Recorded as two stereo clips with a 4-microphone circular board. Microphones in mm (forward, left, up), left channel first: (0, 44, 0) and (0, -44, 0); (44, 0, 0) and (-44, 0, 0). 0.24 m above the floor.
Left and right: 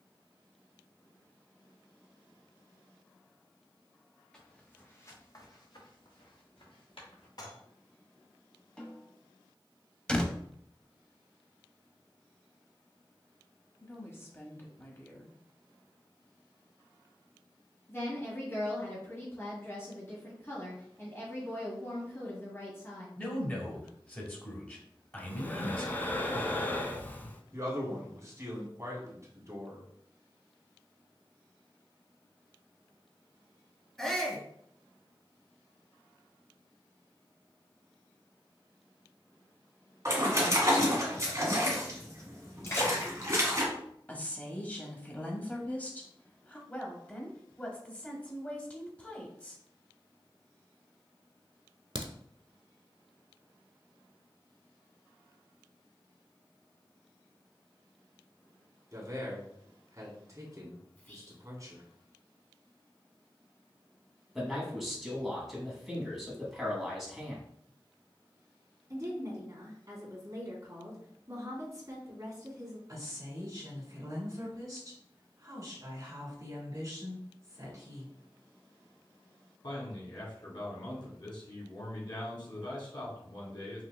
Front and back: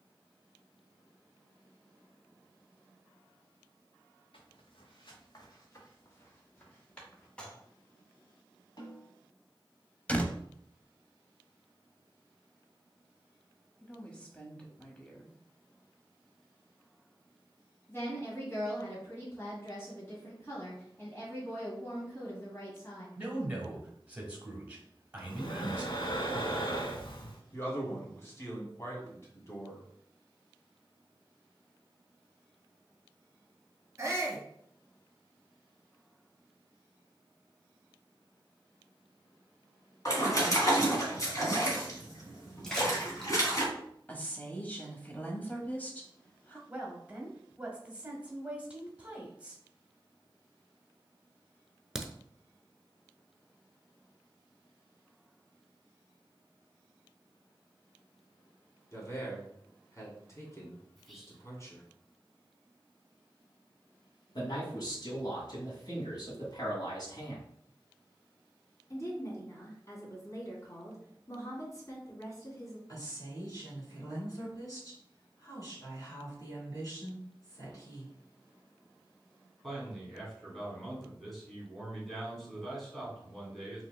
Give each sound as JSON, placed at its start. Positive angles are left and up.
{"t": 4.3, "sound": "footsteps", "azimuth_deg": 5, "distance_m": 1.7}
{"t": 7.4, "sound": "dishes clattering", "azimuth_deg": 75, "distance_m": 1.0}
{"t": 8.8, "sound": "a snare drum", "azimuth_deg": 15, "distance_m": 1.3}
{"t": 10.1, "sound": "a door slam", "azimuth_deg": 30, "distance_m": 0.6}
{"t": 13.8, "sound": "a woman speaking", "azimuth_deg": 65, "distance_m": 1.1}
{"t": 17.9, "sound": "a woman speaking", "azimuth_deg": 45, "distance_m": 1.6}
{"t": 23.2, "sound": "a man speaking", "azimuth_deg": 130, "distance_m": 1.3}
{"t": 25.2, "sound": "breathing", "azimuth_deg": 20, "distance_m": 0.7}
{"t": 27.5, "sound": "a man speaking", "azimuth_deg": -45, "distance_m": 1.8}
{"t": 34.0, "sound": "a shout", "azimuth_deg": 165, "distance_m": 1.5}
{"t": 40.0, "sound": "a splash", "azimuth_deg": -40, "distance_m": 1.5}
{"t": 42.6, "sound": "a splash", "azimuth_deg": 80, "distance_m": 1.6}
{"t": 44.1, "sound": "a woman speaking", "azimuth_deg": 45, "distance_m": 1.1}
{"t": 46.7, "sound": "a woman speaking", "azimuth_deg": 135, "distance_m": 1.2}
{"t": 52.0, "sound": "a crack", "azimuth_deg": -95, "distance_m": 0.7}
{"t": 58.9, "sound": "a man speaking", "azimuth_deg": -45, "distance_m": 1.7}
{"t": 60.9, "sound": "whispering", "azimuth_deg": 95, "distance_m": 1.4}
{"t": 64.3, "sound": "a man speaking", "azimuth_deg": 0, "distance_m": 1.9}
{"t": 68.9, "sound": "a woman speaking", "azimuth_deg": -45, "distance_m": 2.0}
{"t": 72.9, "sound": "a woman speaking", "azimuth_deg": -40, "distance_m": 2.5}
{"t": 79.6, "sound": "a man speaking", "azimuth_deg": 90, "distance_m": 1.9}